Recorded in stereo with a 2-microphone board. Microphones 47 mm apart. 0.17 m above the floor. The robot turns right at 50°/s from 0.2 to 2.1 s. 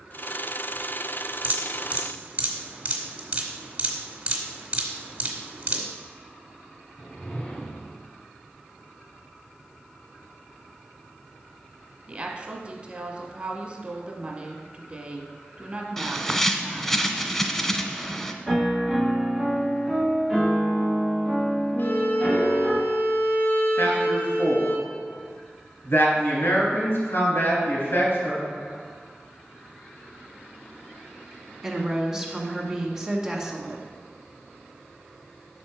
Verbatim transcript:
The actual details of how you stole the money today do not matter. Chapter four. That the Americans combat the effects of... It arose from her being so desolate.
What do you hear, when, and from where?
1.4 s dripping: 35° right (ahead or behind), 1.3 m
7.0 s a whoosh: 30° left (ahead or behind), 1.0 m
12.1 s a woman speaking: 30° right (ahead or behind), 1.2 m
16.0 s a bird: 5° left (ahead or behind), 0.6 m
18.5 s a piano: centre (ahead or behind), 2 m
21.8 s a violin: 60° left (ahead or behind), 0.7 m
23.8 s a man speaking: 55° left (ahead or behind), 3 m
31.6 s a woman speaking: 15° right (ahead or behind), 1.1 m